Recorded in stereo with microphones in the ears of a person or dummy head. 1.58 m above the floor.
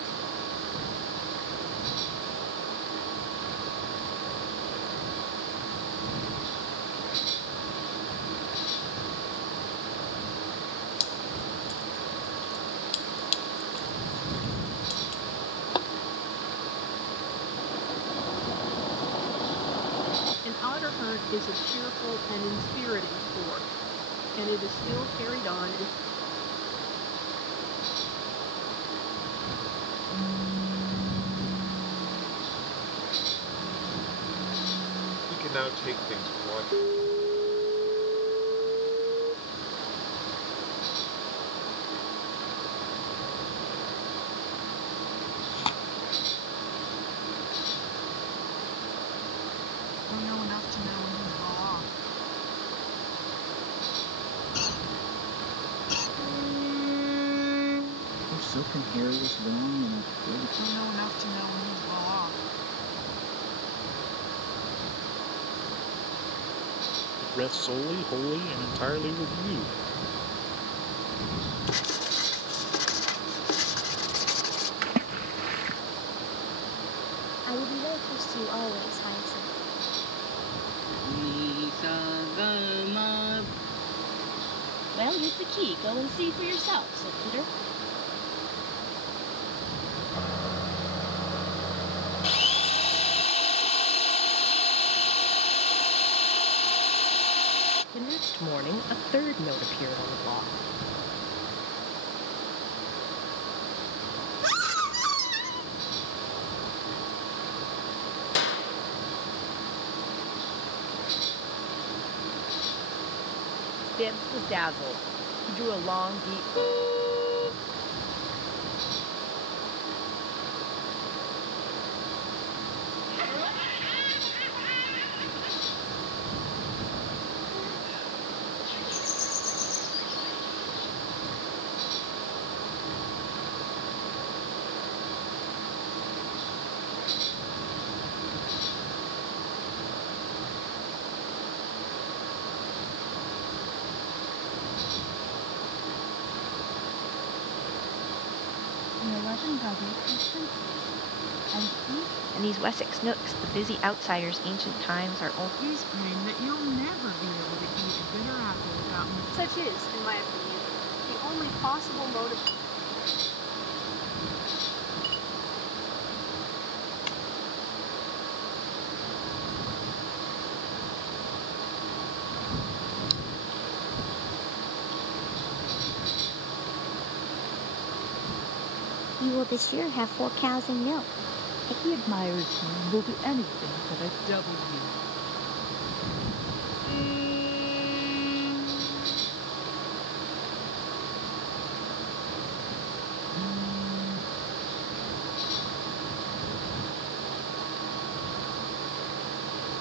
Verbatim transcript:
An otter hunt is a cheerful and inspiriting sport, and it is still carried on in We can now take things quiet. I know enough to know when he's well off. Her silken hair was long and a golden... Don't know enough to know when he's well off. It rests solely, wholly, and entirely with you. I will be very close to you always, Hyacinth. Well, here's the key. Go and see for yourself, said Peter. The next morning, a third note appeared on the block. Bibbs was dazzled. He drew a long, deep... The eleven brothers were princes, and each... And these Wessex nooks, the busy outsiders, ancient times, are old... Please claim that you'll never be able to eat a bitter apple without me. Such is, in my opinion, the only possible mode of... You will this year have four cows and milk. If he admires you and will do anything for the W.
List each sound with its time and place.
11.0 s dripping: 35° left (ahead or behind)
15.8 s boiling: 25° left (ahead or behind)
20.4 s a woman speaking: 15° left (ahead or behind)
30.1 s a pop: 20° right (ahead or behind)
35.3 s a man speaking: 5° right (ahead or behind)
36.7 s an alarm: 60° right (ahead or behind)
45.5 s tearing paper: 30° left (ahead or behind)
50.1 s a woman speaking: 80° right
54.5 s a cough: 80° left
56.2 s a violin: 65° right (ahead or behind)
58.3 s a man speaking: 65° right (ahead or behind)
60.6 s a woman speaking: 85° left
67.2 s a man speaking: centre (ahead or behind)
71.7 s writing: 85° left
74.8 s a splash: 45° right (ahead or behind)
77.4 s a woman speaking: 20° left (ahead or behind)
81.0 s singing: 45° right (ahead or behind)
85.0 s a woman speaking: 35° right (ahead or behind)
90.1 s a microwave: 10° left (ahead or behind)
92.2 s a drill: 35° left (ahead or behind)
97.9 s a woman speaking: 45° left (ahead or behind)
104.4 s a scream: 80° right
108.3 s a gunshot: 65° left (ahead or behind)
114.0 s a woman speaking: 5° right (ahead or behind)
116.5 s a car horn: 30° left (ahead or behind)
123.1 s laughter: 40° right (ahead or behind)
128.7 s a bird: 85° left
149.0 s a woman speaking: 15° right (ahead or behind)
152.3 s a woman speaking: centre (ahead or behind)
155.6 s a woman speaking: 65° right (ahead or behind)
159.3 s a woman speaking: 15° left (ahead or behind)
162.5 s a clink: 60° right (ahead or behind)
167.1 s a ringtone: 40° left (ahead or behind)
173.1 s chewing: 65° right (ahead or behind)
179.2 s a woman speaking: 15° left (ahead or behind)
181.8 s a woman speaking: 5° left (ahead or behind)
184.3 s a woman speaking: 65° left (ahead or behind)
186.8 s a violin: 75° left (ahead or behind)
193.3 s a phone buzzing: 60° right (ahead or behind)